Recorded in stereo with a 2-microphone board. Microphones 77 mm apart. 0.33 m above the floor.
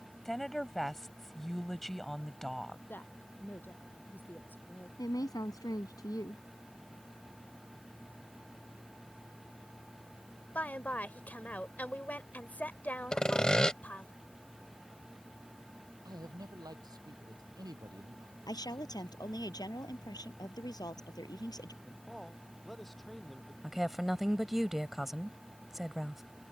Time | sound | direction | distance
0.2 | a woman speaking | 5° left (ahead or behind) | ?
2.9 | a woman speaking | 25° left (ahead or behind) | ?
5.0 | a woman speaking | 60° left (ahead or behind) | ?
10.6 | a woman speaking | 20° left (ahead or behind) | ?
13.1 | sawing | 10° left (ahead or behind) | ?
16.1 | a man speaking | 65° right (ahead or behind) | ?
18.5 | a woman speaking | 65° left (ahead or behind) | ?
21.8 | a man speaking | 5° left (ahead or behind) | ?
23.6 | a woman speaking | 5° right (ahead or behind) | ?